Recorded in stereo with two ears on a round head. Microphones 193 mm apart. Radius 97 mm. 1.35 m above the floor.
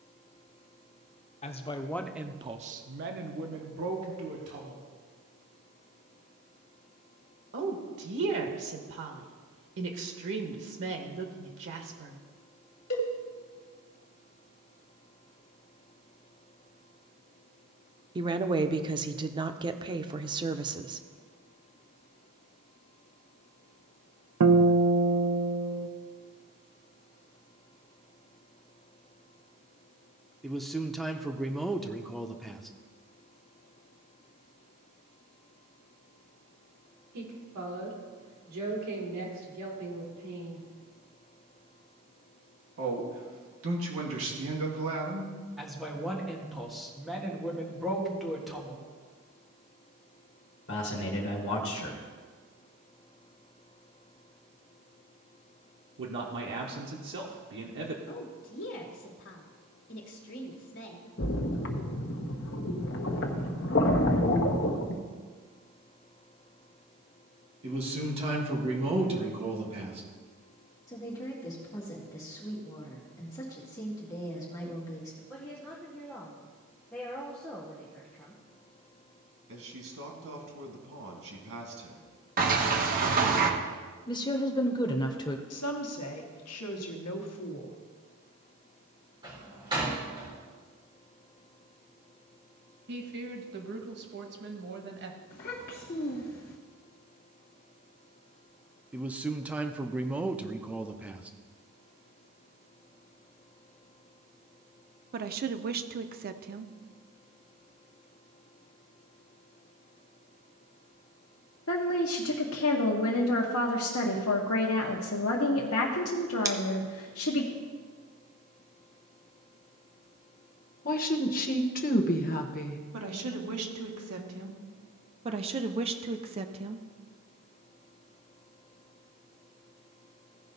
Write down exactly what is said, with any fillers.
As by one impulse, men and women broke into a tumble. "Oh dear," said Polly, in extreme dismay, looking at Jasper. He ran away because he did not get pay for his services. It was soon time for Grimaud to recall the past. Week followed. Joe came next, yelping with pain. "Oh, don't you understand, Uncle Adam?" As by one impulse, men and women broke into a tumble. Fascinated, I watched her. Would not my absence itself be an evidence? "Oh dear," said Polly, in extreme dismay. It was soon time for Grimaud to recall the past. So they drank this pleasant, this sweet water, and such it seemed today as might well be. But he has not been here long. They are all so when they first come. As she stalked off toward the pond, she passed him. Monsieur has been good enough to... Some say it shows you're no fool. He feared the brutal sportsman more than ever. Puppy! It was soon time for Grimaud to recall the past. But I should have wished to accept him. Suddenly she took a candle and went into her father's study for a great atlas, and lugging it back into the drawing room, she began. Why shouldn't she too be happy? But I should have wished to accept him. But I should have wished to accept him.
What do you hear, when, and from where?
1.4 s a man speaking: 35° left (ahead or behind), 0.8 m; by 4.8 s 75° right (ahead or behind), 1.7 m
7.5 s a woman speaking: 60° right (ahead or behind), 1.2 m
12.9 s a cowbell: 50° left (ahead or behind), 1.8 m
18.1 s a woman speaking: 20° right (ahead or behind), 0.6 m
24.4 s a guitar: 70° right (ahead or behind), 0.8 m
30.4 s a man speaking: centre (ahead or behind), 0.6 m
37.1 s a woman speaking: 85° right, 3 m
42.8 s a man speaking: 65° right (ahead or behind), 2 m
45.6 s a man speaking: centre (ahead or behind), 1.5 m
50.7 s a man speaking: 55° left (ahead or behind), 1.6 m
56.0 s a man speaking: 55° right (ahead or behind), 1.0 m
58.1 s a woman speaking: 60° left (ahead or behind), 1.5 m
61.2 s a splash: 55° left (ahead or behind), 0.9 m
67.6 s a man speaking: 30° right (ahead or behind), 1.6 m
70.9 s a woman speaking: 15° left (ahead or behind), 2 m
75.3 s a woman speaking: 5° left (ahead or behind), 1.1 m
79.5 s a man speaking: 70° right (ahead or behind), 2.5 m
82.4 s a sliding door: 40° right (ahead or behind), 0.9 m
84.1 s a woman speaking: 20° left (ahead or behind), 0.8 m
85.5 s a woman speaking: 80° left, 1.2 m
89.2 s a door slam: 20° right (ahead or behind), 4 m
92.9 s a woman speaking: 55° right (ahead or behind), 1.3 m
95.3 s a child speaking: 45° left (ahead or behind), 1.1 m
98.9 s a man speaking: 5° right (ahead or behind), 0.5 m
105.1 s a woman speaking: 45° right (ahead or behind), 0.6 m
111.7 s a woman speaking: 75° left (ahead or behind), 0.9 m
116.5 s scissors: 15° right (ahead or behind), 0.7 m
120.8 s a woman speaking: 40° left (ahead or behind), 0.9 m
122.9 s a woman speaking: 80° right, 1.4 m
125.2 s a woman speaking: 25° right (ahead or behind), 0.6 m